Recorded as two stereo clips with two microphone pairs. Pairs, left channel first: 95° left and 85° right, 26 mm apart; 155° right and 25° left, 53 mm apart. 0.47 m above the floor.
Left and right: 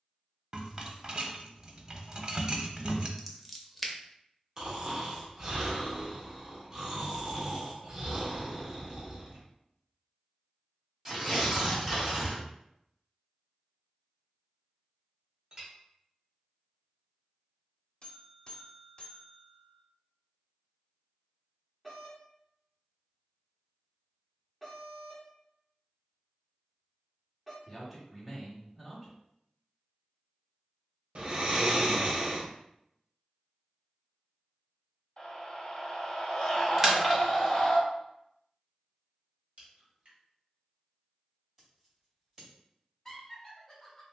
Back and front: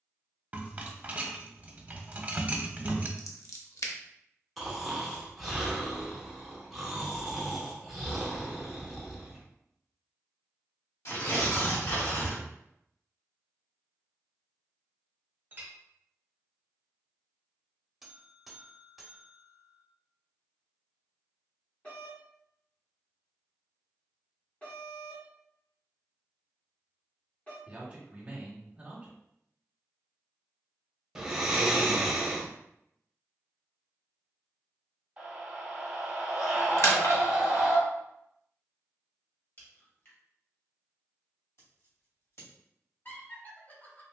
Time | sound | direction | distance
0.5 | a rattle | 35° right | 0.5 m
3.2 | scissors | 175° right | 0.6 m
4.6 | snoring | 70° right | 1.0 m
11.1 | tearing paper | 155° right | 1.0 m
15.5 | a clink | 30° right | 0.7 m
18.0 | a buzzer | 105° left | 0.8 m
21.8 | a doorbell | 155° right | 1.5 m
27.7 | a man speaking | 10° right | 1.1 m
31.1 | snoring | 60° right | 0.7 m
35.2 | a scream | 70° left | 1.0 m
36.8 | a splash | 160° right | 0.8 m
39.6 | a crack | 120° right | 1.3 m
41.6 | scissors | 170° right | 1.9 m
43.0 | laughter | 170° left | 1.3 m